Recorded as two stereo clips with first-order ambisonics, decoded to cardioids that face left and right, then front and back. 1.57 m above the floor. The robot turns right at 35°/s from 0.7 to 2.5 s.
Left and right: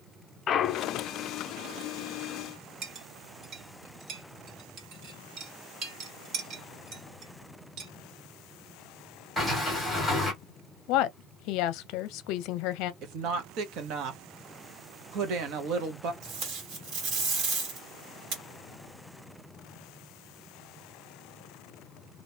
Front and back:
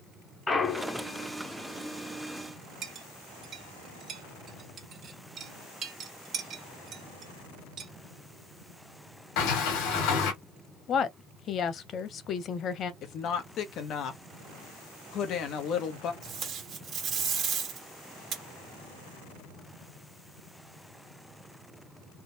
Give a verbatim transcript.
What? He asked her, squeezing her hand. If not thick enough, put in a little butter.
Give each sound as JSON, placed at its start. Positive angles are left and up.
{"t": 0.5, "sound": "a clunk", "azimuth_deg": 70, "distance_m": 0.5}
{"t": 2.8, "sound": "a clink", "azimuth_deg": -125, "distance_m": 1.4}
{"t": 9.4, "sound": "a sliding door", "azimuth_deg": -5, "distance_m": 1.7}
{"t": 10.9, "sound": "a woman speaking", "azimuth_deg": 60, "distance_m": 0.6}
{"t": 13.0, "sound": "a woman speaking", "azimuth_deg": -50, "distance_m": 0.9}
{"t": 16.2, "sound": "tape being pulled", "azimuth_deg": -125, "distance_m": 1.7}